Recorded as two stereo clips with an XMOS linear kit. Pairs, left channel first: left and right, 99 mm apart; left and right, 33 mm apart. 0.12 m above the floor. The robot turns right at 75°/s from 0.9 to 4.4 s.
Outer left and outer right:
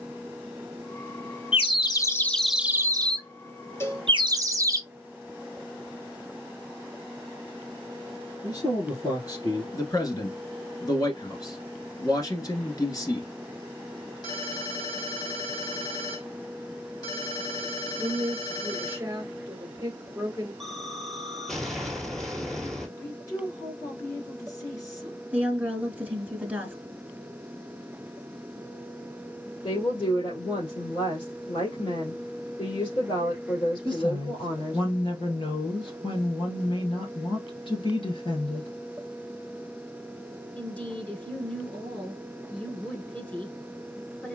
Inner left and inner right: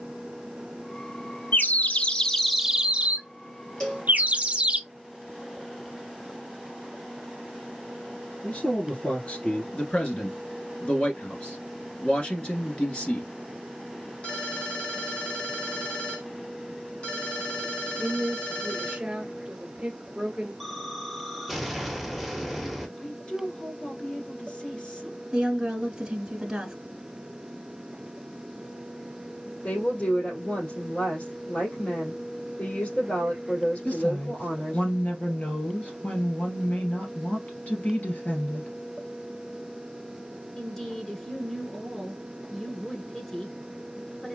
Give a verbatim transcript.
Who sold the Fox feed? The President. The White House. Washington, D C In this, with a shaft of a pick broken. I do hope I'll be able to see some. The young girl looked at him through the dusk. They will do it at once unless, like men, they use the ballot for those Besides, political honors. One never knows when one may not want to be defended. Indeed, if you knew all, you would pity.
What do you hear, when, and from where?
1.5 s a bird: 110° left, 0.5 m; by 4.8 s 35° right, 0.5 m
3.8 s a cowbell: 25° left (ahead or behind), 2 m; by 4.1 s 40° left (ahead or behind), 2 m
8.4 s a man speaking: 35° left (ahead or behind), 2.5 m
9.7 s a man speaking: 35° left (ahead or behind), 1.4 m
14.2 s a ringtone: 40° left (ahead or behind), 2 m
18.0 s a woman speaking: 20° right (ahead or behind), 1.7 m
20.6 s an explosion: centre (ahead or behind), 1.1 m
23.0 s a woman speaking: 35° left (ahead or behind), 2.0 m
25.3 s a woman speaking: 10° right (ahead or behind), 1.3 m
29.6 s a woman speaking: 50° left (ahead or behind), 2.5 m
33.9 s a woman speaking: 55° left (ahead or behind), 2 m
40.5 s a woman speaking: 15° left (ahead or behind), 1.2 m